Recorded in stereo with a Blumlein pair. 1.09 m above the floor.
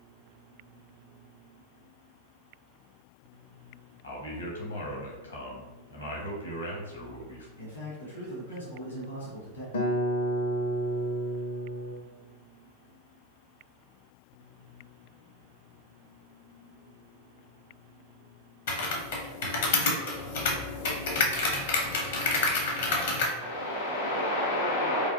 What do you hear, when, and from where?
4.0 s a man speaking: 70° left, 0.9 m
7.6 s a man speaking: 70° left, 1.0 m
9.7 s a guitar: 65° left, 0.6 m
18.7 s typing on a keyboard: 55° left, 0.6 m
23.4 s a whoosh: 65° left, 1.0 m